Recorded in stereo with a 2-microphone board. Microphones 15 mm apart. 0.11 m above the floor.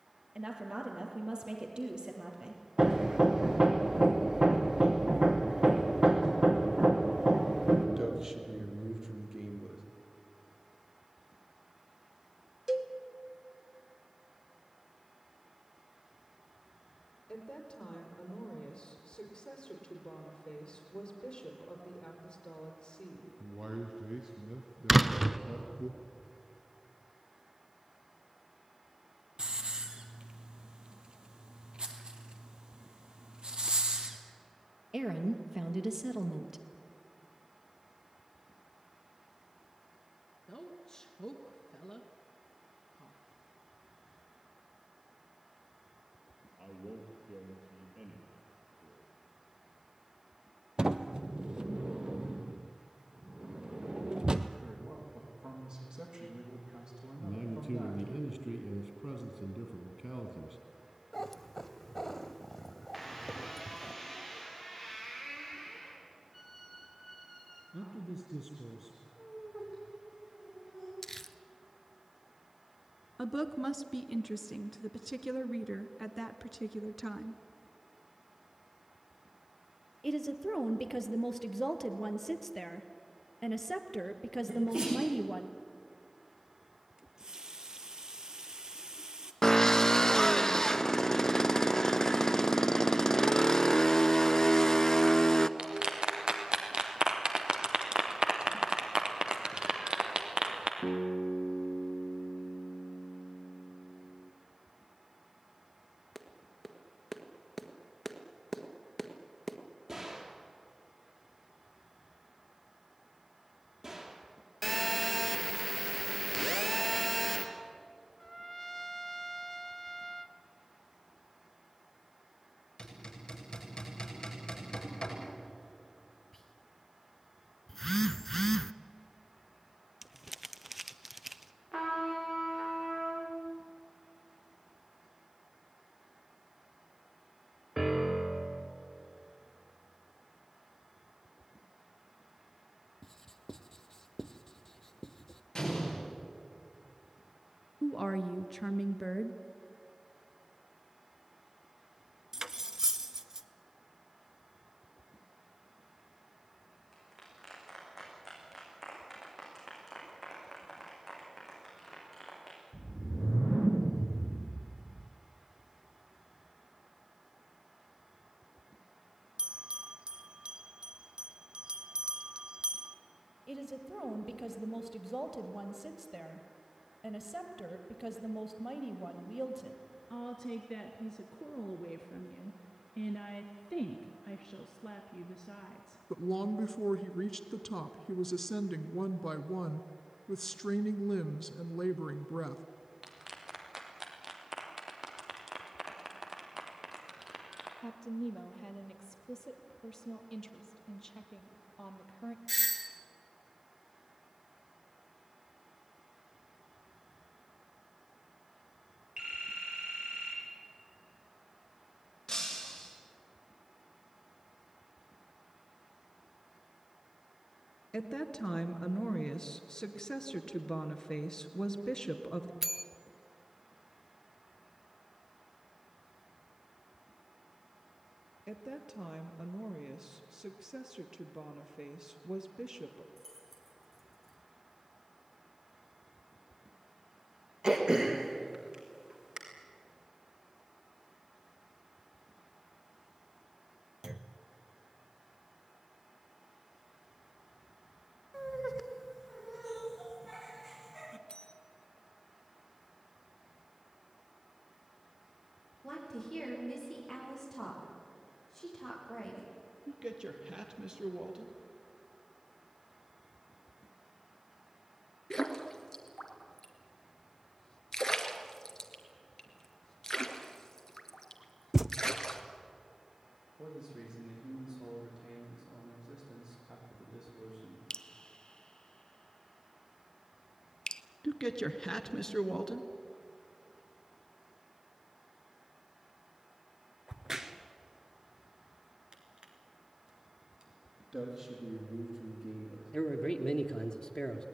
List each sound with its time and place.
0.3 s a woman speaking: 65° right (ahead or behind), 3.5 m
2.8 s hammering: 60° right (ahead or behind), 3.5 m
8.0 s a man speaking: 30° right (ahead or behind), 3.5 m
12.7 s a cowbell: 30° right (ahead or behind), 2 m
17.3 s a woman speaking: 65° left (ahead or behind), 4.5 m
23.4 s a man speaking: 50° right (ahead or behind), 2.5 m
24.9 s a door slam: 15° right (ahead or behind), 0.8 m
29.4 s a hiss: 65° right (ahead or behind), 2.5 m
34.9 s a woman speaking: 35° right (ahead or behind), 2.5 m
40.5 s a woman speaking: 35° left (ahead or behind), 1.5 m
46.6 s a man speaking: 45° right (ahead or behind), 3.5 m
50.8 s a sliding door: 60° right (ahead or behind), 1.2 m
54.6 s a man speaking: 65° right (ahead or behind), 7.5 m
57.2 s a man speaking: 20° right (ahead or behind), 3.5 m
61.1 s a cat meowing: 15° left (ahead or behind), 1.8 m
62.9 s a squeak: 10° right (ahead or behind), 5.5 m
67.7 s a man speaking: 25° right (ahead or behind), 4 m
69.2 s laughter: 15° right (ahead or behind), 9.5 m
71.0 s crumpling: 20° left (ahead or behind), 1.0 m
73.2 s a woman speaking: centre (ahead or behind), 1.3 m
80.0 s a woman speaking: 15° left (ahead or behind), 2.0 m
84.5 s a sneeze: 70° right (ahead or behind), 9.5 m
87.0 s a running tap: 45° right (ahead or behind), 1.5 m
89.4 s a drill: 30° left (ahead or behind), 0.7 m
95.6 s a clap: 70° right (ahead or behind), 2.5 m
100.8 s a guitar: 35° left (ahead or behind), 1.4 m
106.2 s a clap: centre (ahead or behind), 1.6 m
109.9 s a gunshot: 35° right (ahead or behind), 3.5 m
114.6 s a phone buzzing: centre (ahead or behind), 2.5 m
118.2 s a trumpet: 10° left (ahead or behind), 1.3 m
122.8 s hammering: 60° left (ahead or behind), 10 m
126.3 s whispering: 15° left (ahead or behind), 2.5 m
127.7 s a phone buzzing: 15° left (ahead or behind), 0.7 m
130.0 s crumpling: 15° right (ahead or behind), 0.9 m
131.7 s a trumpet: 20° right (ahead or behind), 7.5 m
137.8 s a piano: 20° right (ahead or behind), 2.5 m
143.0 s writing: 30° left (ahead or behind), 1.1 m
145.6 s an explosion: 40° left (ahead or behind), 7.5 m
147.8 s a woman speaking: 10° left (ahead or behind), 1.4 m
152.3 s cutlery clinking: 35° right (ahead or behind), 1.0 m
156.9 s a clap: 5° right (ahead or behind), 8.5 m
162.7 s a whoosh: 35° right (ahead or behind), 1.0 m
169.4 s a bell: 75° right (ahead or behind), 1.0 m
173.5 s a woman speaking: 15° right (ahead or behind), 2.5 m
180.1 s a woman speaking: 30° left (ahead or behind), 1.6 m
186.1 s a woman speaking: 20° left (ahead or behind), 1.1 m
193.0 s a clap: 20° right (ahead or behind), 3 m
197.8 s a woman speaking: 30° left (ahead or behind), 2.5 m
202.5 s a doorbell: 5° right (ahead or behind), 2 m
209.2 s a phone ringing: 70° right (ahead or behind), 5.5 m
212.3 s breaking glass: 30° left (ahead or behind), 8 m
217.9 s a woman speaking: 40° left (ahead or behind), 1.9 m
222.6 s a bell: 30° right (ahead or behind), 1.0 m
228.5 s a woman speaking: 35° right (ahead or behind), 2.5 m
233.2 s keys jangling: 15° left (ahead or behind), 4 m
237.6 s throat clearing: 60° right (ahead or behind), 4 m
244.0 s a clunk: 35° right (ahead or behind), 1.3 m
248.3 s laughter: 5° right (ahead or behind), 1.8 m
251.3 s a bell: 75° left (ahead or behind), 1.8 m
255.8 s a woman speaking: 15° left (ahead or behind), 7.5 m
259.9 s a man speaking: 50° right (ahead or behind), 3 m
265.3 s a splash: 30° left (ahead or behind), 2 m
271.7 s a thud: 15° right (ahead or behind), 0.5 m
273.6 s a man speaking: 40° right (ahead or behind), 7 m
277.9 s dripping: 55° left (ahead or behind), 0.6 m
281.2 s a man speaking: 30° left (ahead or behind), 1.5 m
287.1 s a crack: 35° right (ahead or behind), 1.6 m
289.1 s crushing: 80° right, 2.5 m
291.1 s a man speaking: 50° right (ahead or behind), 4 m
292.9 s a man speaking: 50° left (ahead or behind), 2 m